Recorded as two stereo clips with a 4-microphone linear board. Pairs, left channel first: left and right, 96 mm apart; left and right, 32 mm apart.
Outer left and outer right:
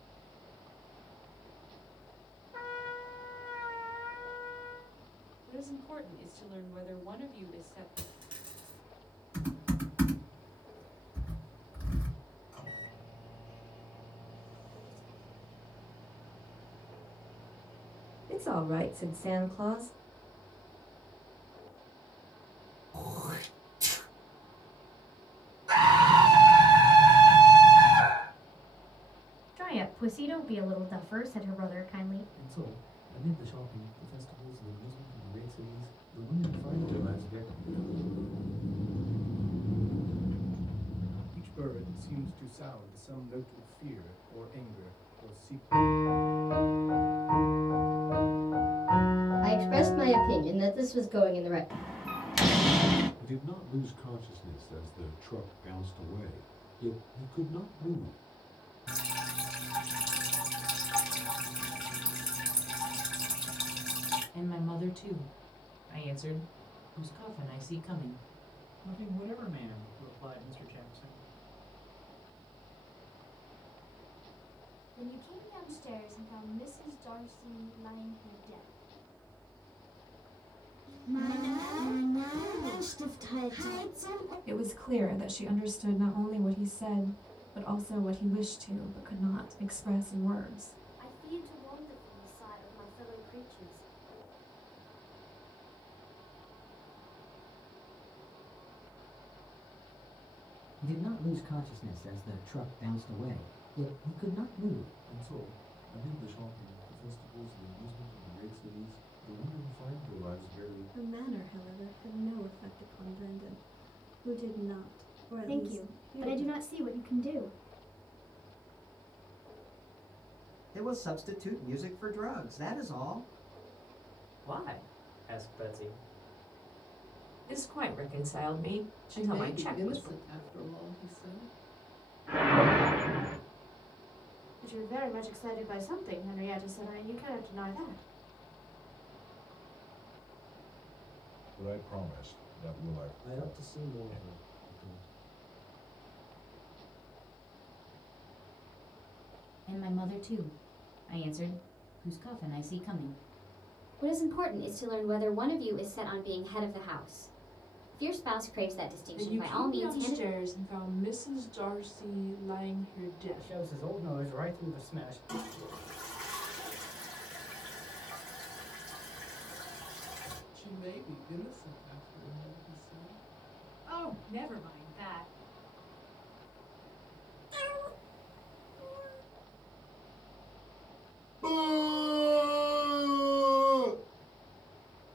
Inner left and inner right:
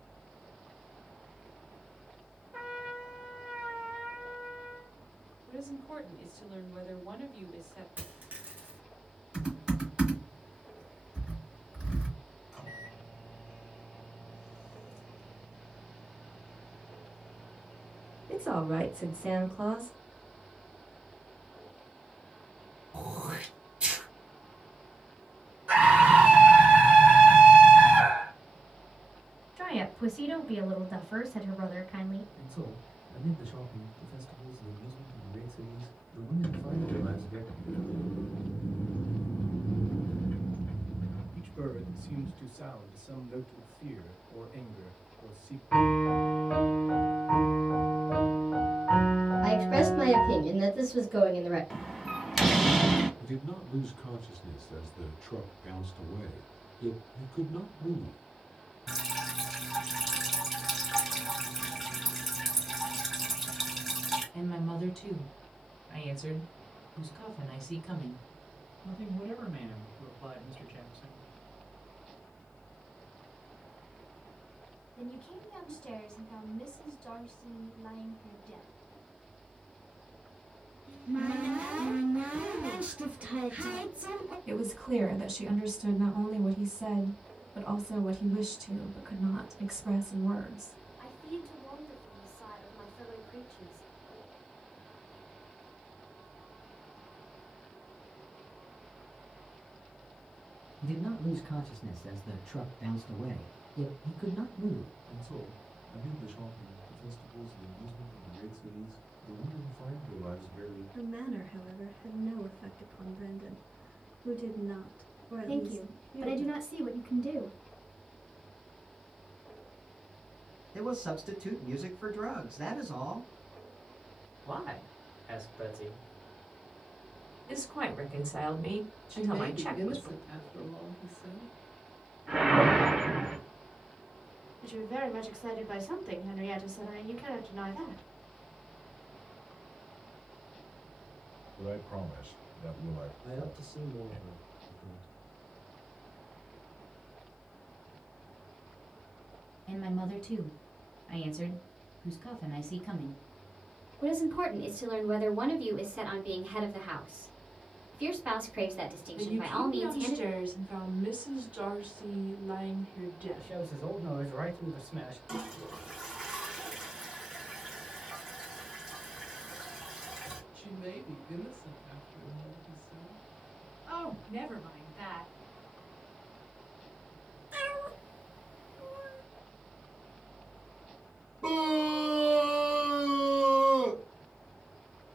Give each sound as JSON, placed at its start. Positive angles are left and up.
{"t": 2.5, "sound": "a trumpet", "side_deg": -40, "distance_m": 1.3}
{"t": 5.5, "sound": "a woman speaking", "side_deg": -10, "distance_m": 1.4}
{"t": 8.0, "sound": "a dropped coin", "side_deg": -55, "distance_m": 1.2}
{"t": 9.3, "sound": "typing on a keyboard", "side_deg": -25, "distance_m": 1.8}
{"t": 12.5, "sound": "a microwave", "side_deg": -15, "distance_m": 1.5}
{"t": 18.3, "sound": "a woman speaking", "side_deg": -25, "distance_m": 1.3}
{"t": 22.9, "sound": "throat clearing", "side_deg": -35, "distance_m": 0.9}
{"t": 25.7, "sound": "a scream", "side_deg": -45, "distance_m": 1.8}
{"t": 29.6, "sound": "a woman speaking", "side_deg": -5, "distance_m": 1.0}
{"t": 32.4, "sound": "a man speaking", "side_deg": -30, "distance_m": 2.0}
{"t": 36.4, "sound": "a sliding door", "side_deg": 65, "distance_m": 0.6}
{"t": 41.3, "sound": "a man speaking", "side_deg": -25, "distance_m": 1.3}
{"t": 45.7, "sound": "a piano", "side_deg": 35, "distance_m": 1.0}
{"t": 49.4, "sound": "a woman speaking", "side_deg": -5, "distance_m": 1.4}
{"t": 51.7, "sound": "a door slam", "side_deg": 0, "distance_m": 0.7}
{"t": 53.2, "sound": "a man speaking", "side_deg": 15, "distance_m": 1.0}
{"t": 58.9, "sound": "dripping", "side_deg": -5, "distance_m": 1.0}
{"t": 64.3, "sound": "a woman speaking", "side_deg": 10, "distance_m": 1.2}
{"t": 68.8, "sound": "a man speaking", "side_deg": -25, "distance_m": 1.5}
{"t": 75.0, "sound": "a woman speaking", "side_deg": 25, "distance_m": 1.1}
{"t": 80.9, "sound": "a cupboard door", "side_deg": -40, "distance_m": 0.9}
{"t": 84.5, "sound": "a woman speaking", "side_deg": -10, "distance_m": 1.5}
{"t": 91.0, "sound": "a woman speaking", "side_deg": 15, "distance_m": 1.2}
{"t": 100.8, "sound": "a man speaking", "side_deg": 15, "distance_m": 1.3}
{"t": 105.1, "sound": "a man speaking", "side_deg": -25, "distance_m": 1.5}
{"t": 110.9, "sound": "a woman speaking", "side_deg": -50, "distance_m": 1.5}
{"t": 115.5, "sound": "a woman speaking", "side_deg": -10, "distance_m": 1.7}
{"t": 120.7, "sound": "a man speaking", "side_deg": -30, "distance_m": 1.4}
{"t": 124.5, "sound": "a man speaking", "side_deg": -30, "distance_m": 1.3}
{"t": 127.5, "sound": "a woman speaking", "side_deg": -30, "distance_m": 1.7}
{"t": 129.1, "sound": "a woman speaking", "side_deg": -20, "distance_m": 2.0}
{"t": 132.3, "sound": "a whoosh", "side_deg": -30, "distance_m": 1.9}
{"t": 134.6, "sound": "a woman speaking", "side_deg": -25, "distance_m": 1.1}
{"t": 141.6, "sound": "a man speaking", "side_deg": -40, "distance_m": 1.9}
{"t": 143.2, "sound": "a man speaking", "side_deg": -30, "distance_m": 1.8}
{"t": 149.7, "sound": "a woman speaking", "side_deg": 20, "distance_m": 1.4}
{"t": 154.0, "sound": "a woman speaking", "side_deg": -45, "distance_m": 1.3}
{"t": 159.2, "sound": "a woman speaking", "side_deg": -45, "distance_m": 2.5}
{"t": 163.4, "sound": "a man speaking", "side_deg": -35, "distance_m": 1.8}
{"t": 165.3, "sound": "a toilet flushing", "side_deg": -10, "distance_m": 1.3}
{"t": 170.5, "sound": "a woman speaking", "side_deg": -50, "distance_m": 2.0}
{"t": 173.9, "sound": "a woman speaking", "side_deg": -25, "distance_m": 1.8}
{"t": 177.5, "sound": "a cat meowing", "side_deg": -60, "distance_m": 0.6}
{"t": 181.4, "sound": "a scream", "side_deg": -25, "distance_m": 1.7}